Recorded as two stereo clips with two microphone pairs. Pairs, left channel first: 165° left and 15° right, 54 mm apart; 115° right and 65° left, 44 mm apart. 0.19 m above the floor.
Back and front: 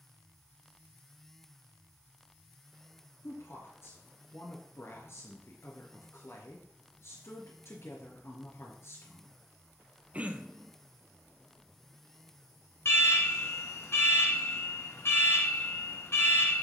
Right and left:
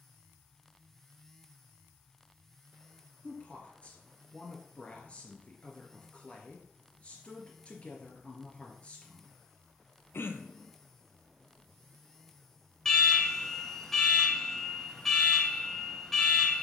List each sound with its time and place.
3.2 s a woman speaking: 170° right, 3.5 m
10.1 s throat clearing: 80° right, 1.0 m
12.8 s an alarm: 165° left, 1.8 m